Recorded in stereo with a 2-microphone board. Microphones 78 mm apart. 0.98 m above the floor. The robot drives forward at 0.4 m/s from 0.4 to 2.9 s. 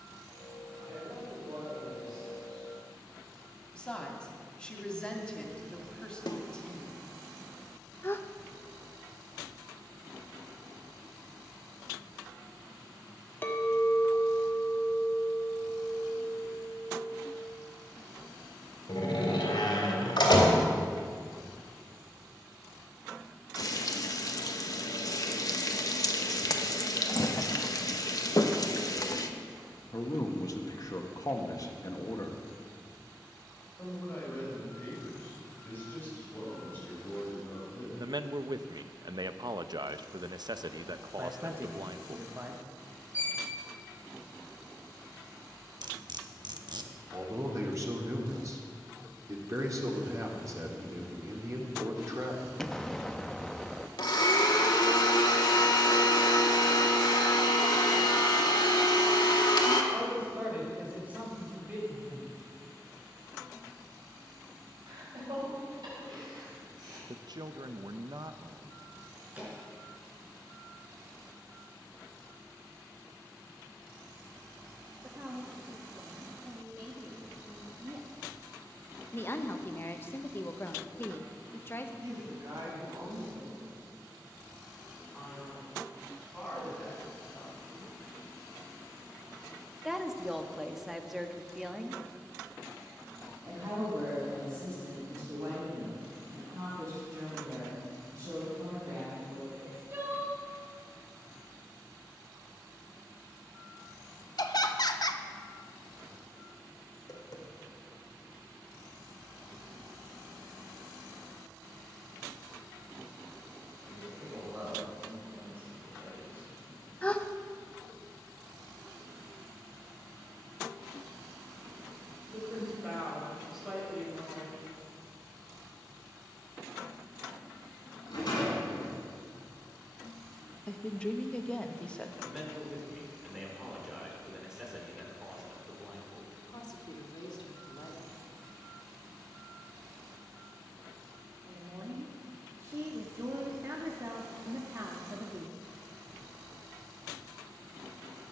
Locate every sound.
0.8 s a man speaking: 75° right (ahead or behind), 4 m; by 2.7 s 80° right, 4 m
3.7 s a woman speaking: 10° left (ahead or behind), 2 m
6.3 s a snare drum: 70° left (ahead or behind), 1.3 m
8.0 s a gasp: 30° left (ahead or behind), 0.6 m
13.4 s a clink: 25° left (ahead or behind), 1.1 m
18.9 s a door slam: 80° left, 3 m
23.6 s frying: 50° left (ahead or behind), 1.0 m
29.9 s a man speaking: 50° left (ahead or behind), 1.4 m
33.8 s a man speaking: 25° left (ahead or behind), 6 m
38.0 s a man speaking: 65° right (ahead or behind), 0.6 m
41.2 s a man speaking: 30° right (ahead or behind), 1.0 m
43.1 s a violin: 20° right (ahead or behind), 5 m
45.8 s cutlery clinking: 65° right (ahead or behind), 0.9 m
47.1 s a man speaking: 45° right (ahead or behind), 2.0 m
52.6 s an explosion: 5° left (ahead or behind), 0.5 m
54.0 s a blender: 70° left (ahead or behind), 1.6 m
59.9 s a man speaking: 20° right (ahead or behind), 5 m
64.9 s laughter: 60° right (ahead or behind), 5 m
67.1 s a man speaking: 60° right (ahead or behind), 0.6 m
69.0 s a drawer: 20° right (ahead or behind), 5.5 m
75.0 s a woman speaking: 35° right (ahead or behind), 1.5 m
79.1 s a woman speaking: 30° left (ahead or behind), 1.0 m
82.0 s a woman speaking: 45° right (ahead or behind), 5 m
85.1 s a man speaking: 5° left (ahead or behind), 7 m
89.8 s a woman speaking: 5° right (ahead or behind), 1.2 m
93.4 s a woman speaking: 40° right (ahead or behind), 6 m
99.5 s crying: 35° right (ahead or behind), 4 m
104.4 s laughter: 60° left (ahead or behind), 1.0 m
106.9 s tapping: 60° left (ahead or behind), 2.5 m
113.8 s a man speaking: 30° right (ahead or behind), 5 m
117.0 s a gasp: 15° left (ahead or behind), 0.7 m
122.3 s a woman speaking: 5° right (ahead or behind), 5.5 m
128.1 s a rattle: 55° left (ahead or behind), 7.5 m
130.7 s a woman speaking: 15° left (ahead or behind), 1.0 m
132.2 s a man speaking: 5° right (ahead or behind), 3.5 m
136.5 s a woman speaking: 65° left (ahead or behind), 2.5 m
141.5 s a woman speaking: 40° right (ahead or behind), 1.4 m